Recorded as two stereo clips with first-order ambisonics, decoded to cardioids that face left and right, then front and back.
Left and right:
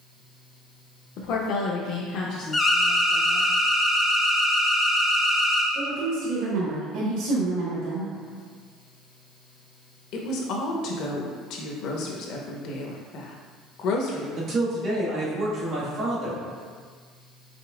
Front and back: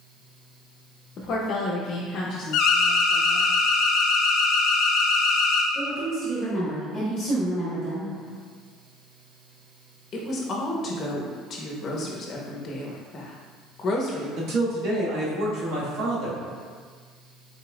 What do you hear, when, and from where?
1.2 s a woman speaking: 55° left, 0.6 m
2.5 s an alarm: 20° left, 0.7 m
5.7 s a woman speaking: 90° right, 1.2 m
10.1 s a woman speaking: 60° left, 0.8 m
14.4 s a man speaking: 145° right, 1.5 m